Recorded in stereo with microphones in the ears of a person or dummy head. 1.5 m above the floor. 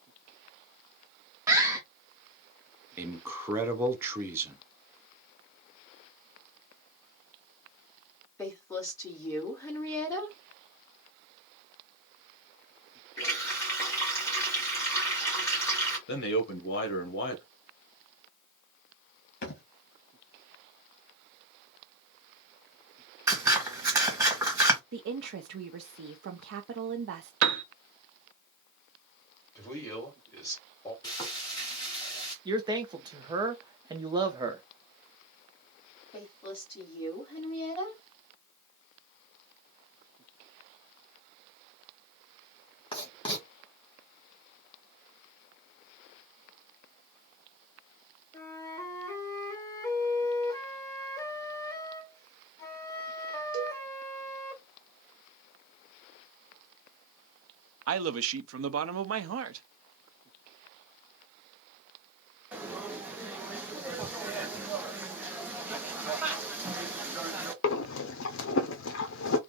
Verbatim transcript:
Incredible treason. Faithless to you, Henrietta? Then they opened wider and wider. The interest we receive from capital investment. Cleo is all. You're thankful to her and you love her. Faithless to you, Henrietta? I love a sheep from the bottom of my heart.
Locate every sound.
1.5 s a bird: 25° right (ahead or behind), 1.0 m
3.0 s a man speaking: 10° right (ahead or behind), 1.0 m
8.4 s a woman speaking: 10° left (ahead or behind), 1.9 m
13.2 s a running tap: 10° left (ahead or behind), 2 m
16.1 s a man speaking: 60° left (ahead or behind), 1.2 m
19.4 s a thud: 50° left (ahead or behind), 1.4 m
23.3 s scissors: 20° right (ahead or behind), 1.6 m
24.9 s a woman speaking: 70° right (ahead or behind), 0.7 m
27.4 s a piano: 65° right (ahead or behind), 0.8 m
29.6 s a man speaking: 10° left (ahead or behind), 2 m
31.0 s frying: 20° left (ahead or behind), 2.5 m
32.5 s a man speaking: 30° right (ahead or behind), 0.9 m
36.1 s a woman speaking: 20° left (ahead or behind), 2 m
42.9 s writing: 25° left (ahead or behind), 1.5 m
48.3 s a flute: 15° left (ahead or behind), 1.1 m
53.5 s a cowbell: 80° right, 1.3 m
57.9 s a man speaking: 75° right (ahead or behind), 0.6 m
62.5 s frying: 15° right (ahead or behind), 0.8 m
67.6 s breathing: 65° left (ahead or behind), 0.7 m